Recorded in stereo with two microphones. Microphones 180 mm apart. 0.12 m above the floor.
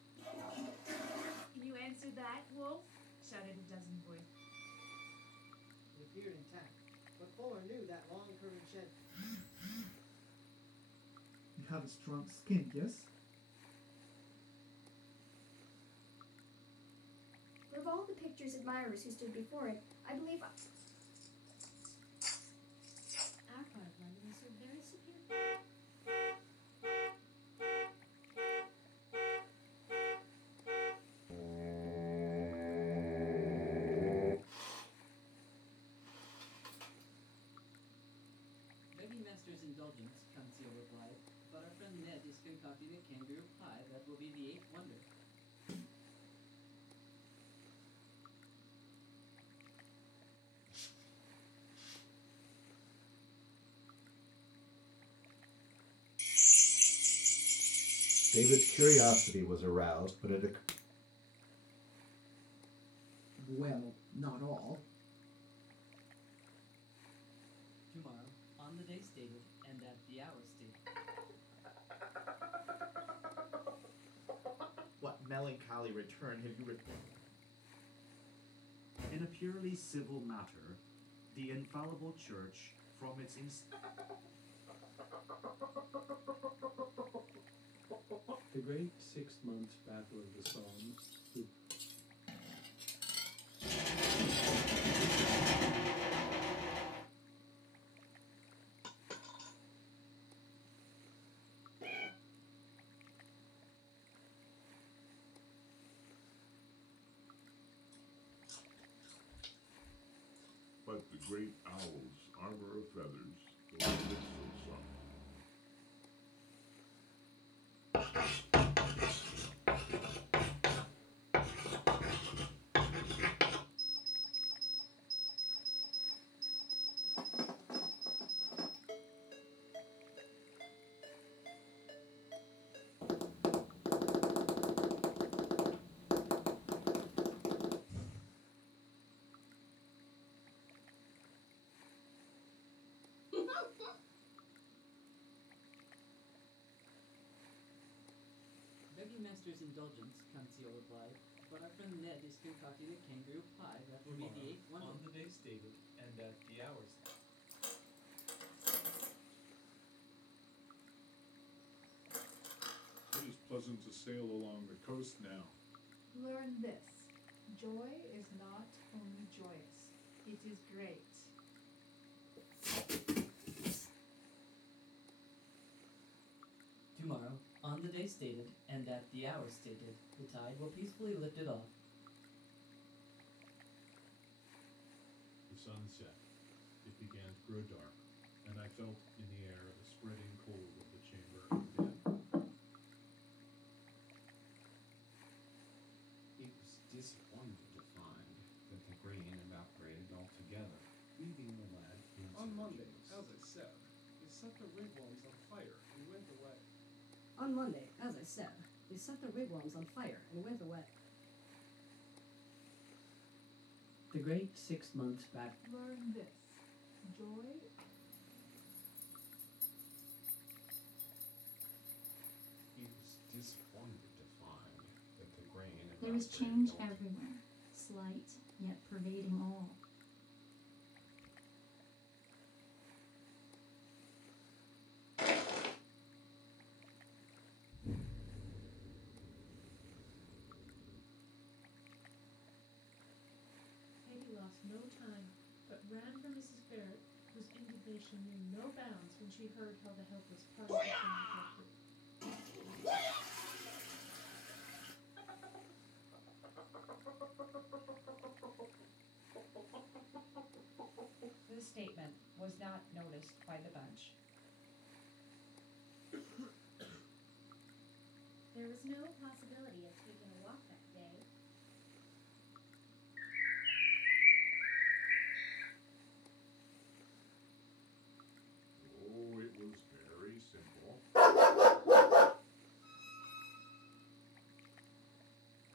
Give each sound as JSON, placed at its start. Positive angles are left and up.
{"t": 0.2, "sound": "a toilet flushing", "side_deg": 20, "distance_m": 2.5}
{"t": 1.5, "sound": "a woman speaking", "side_deg": -5, "distance_m": 1.1}
{"t": 4.3, "sound": "a squeak", "side_deg": 0, "distance_m": 1.7}
{"t": 5.9, "sound": "a man speaking", "side_deg": -20, "distance_m": 1.2}
{"t": 9.0, "sound": "a phone buzzing", "side_deg": -15, "distance_m": 2.5}
{"t": 11.6, "sound": "a man speaking", "side_deg": -25, "distance_m": 1.8}
{"t": 17.7, "sound": "a woman speaking", "side_deg": -20, "distance_m": 1.1}
{"t": 20.6, "sound": "tearing paper", "side_deg": 55, "distance_m": 0.9}
{"t": 23.5, "sound": "a woman speaking", "side_deg": 0, "distance_m": 2.5}
{"t": 25.3, "sound": "an alarm", "side_deg": -30, "distance_m": 1.2}
{"t": 31.3, "sound": "singing", "side_deg": 0, "distance_m": 0.6}
{"t": 34.5, "sound": "a rattle", "side_deg": 10, "distance_m": 1.7}
{"t": 38.9, "sound": "a man speaking", "side_deg": -10, "distance_m": 2.5}
{"t": 45.7, "sound": "a snare drum", "side_deg": -15, "distance_m": 1.7}
{"t": 50.7, "sound": "a whoosh", "side_deg": -5, "distance_m": 2.0}
{"t": 56.2, "sound": "a drill", "side_deg": 15, "distance_m": 0.6}
{"t": 58.3, "sound": "a man speaking", "side_deg": -30, "distance_m": 1.2}
{"t": 60.7, "sound": "a crack", "side_deg": 15, "distance_m": 0.5}
{"t": 63.4, "sound": "a woman speaking", "side_deg": -25, "distance_m": 1.6}
{"t": 67.9, "sound": "a man speaking", "side_deg": 5, "distance_m": 2.5}
{"t": 70.9, "sound": "laughter", "side_deg": -10, "distance_m": 1.7}
{"t": 75.0, "sound": "a man speaking", "side_deg": -20, "distance_m": 1.1}
{"t": 76.8, "sound": "knocking", "side_deg": -10, "distance_m": 2.5}
{"t": 79.1, "sound": "a man speaking", "side_deg": -5, "distance_m": 1.5}
{"t": 83.7, "sound": "laughter", "side_deg": -20, "distance_m": 1.9}
{"t": 88.5, "sound": "a man speaking", "side_deg": 25, "distance_m": 1.2}
{"t": 90.5, "sound": "cutlery clinking", "side_deg": 25, "distance_m": 0.8}
{"t": 93.6, "sound": "dishes clattering", "side_deg": 15, "distance_m": 2.0}
{"t": 98.8, "sound": "a dropped coin", "side_deg": 5, "distance_m": 1.5}
{"t": 101.8, "sound": "a cat meowing", "side_deg": -55, "distance_m": 0.5}
{"t": 107.9, "sound": "chewing", "side_deg": 15, "distance_m": 2.0}
{"t": 110.9, "sound": "a man speaking", "side_deg": -10, "distance_m": 1.1}
{"t": 113.8, "sound": "a door slam", "side_deg": -5, "distance_m": 2.5}
{"t": 117.9, "sound": "writing", "side_deg": 60, "distance_m": 0.8}
{"t": 123.8, "sound": "an alarm clock", "side_deg": 20, "distance_m": 0.8}
{"t": 128.9, "sound": "a ringtone", "side_deg": 45, "distance_m": 0.9}
{"t": 133.0, "sound": "tapping", "side_deg": 30, "distance_m": 0.5}
{"t": 137.9, "sound": "an explosion", "side_deg": 20, "distance_m": 2.5}
{"t": 143.3, "sound": "a giggle", "side_deg": 25, "distance_m": 1.9}
{"t": 148.9, "sound": "a man speaking", "side_deg": -30, "distance_m": 1.3}
{"t": 154.1, "sound": "a man speaking", "side_deg": -5, "distance_m": 2.5}
{"t": 157.1, "sound": "a dropped coin", "side_deg": 30, "distance_m": 0.7}
{"t": 163.1, "sound": "a man speaking", "side_deg": 0, "distance_m": 1.4}
{"t": 166.1, "sound": "a woman speaking", "side_deg": 25, "distance_m": 1.5}
{"t": 172.4, "sound": "tape being pulled", "side_deg": 10, "distance_m": 1.8}
{"t": 176.9, "sound": "a man speaking", "side_deg": 20, "distance_m": 2.5}
{"t": 185.5, "sound": "a man speaking", "side_deg": 10, "distance_m": 2.0}
{"t": 191.5, "sound": "knocking", "side_deg": 5, "distance_m": 0.8}
{"t": 196.4, "sound": "a man speaking", "side_deg": 20, "distance_m": 2.5}
{"t": 202.3, "sound": "a man speaking", "side_deg": 0, "distance_m": 1.4}
{"t": 207.4, "sound": "a man speaking", "side_deg": 20, "distance_m": 1.2}
{"t": 214.1, "sound": "a man speaking", "side_deg": 0, "distance_m": 1.1}
{"t": 215.6, "sound": "a woman speaking", "side_deg": 5, "distance_m": 1.2}
{"t": 217.8, "sound": "a zipper", "side_deg": 60, "distance_m": 0.6}
{"t": 222.8, "sound": "a man speaking", "side_deg": 20, "distance_m": 2.5}
{"t": 226.0, "sound": "a woman speaking", "side_deg": 20, "distance_m": 1.1}
{"t": 231.0, "sound": "whispering", "side_deg": 20, "distance_m": 1.2}
{"t": 235.2, "sound": "crushing", "side_deg": 30, "distance_m": 1.2}
{"t": 237.7, "sound": "an explosion", "side_deg": -10, "distance_m": 2.0}
{"t": 244.1, "sound": "a woman speaking", "side_deg": 35, "distance_m": 1.4}
{"t": 250.7, "sound": "a shout", "side_deg": 5, "distance_m": 2.0}
{"t": 252.2, "sound": "a toilet flushing", "side_deg": 5, "distance_m": 1.6}
{"t": 255.2, "sound": "laughter", "side_deg": 15, "distance_m": 1.9}
{"t": 261.5, "sound": "a woman speaking", "side_deg": -5, "distance_m": 2.5}
{"t": 266.1, "sound": "a cough", "side_deg": -20, "distance_m": 1.9}
{"t": 268.5, "sound": "a woman speaking", "side_deg": -15, "distance_m": 2.5}
{"t": 273.2, "sound": "a bird", "side_deg": 70, "distance_m": 0.6}
{"t": 278.8, "sound": "a man speaking", "side_deg": -25, "distance_m": 1.3}
{"t": 281.1, "sound": "a dog barking", "side_deg": 30, "distance_m": 1.1}
{"t": 282.8, "sound": "a squeak", "side_deg": 5, "distance_m": 1.4}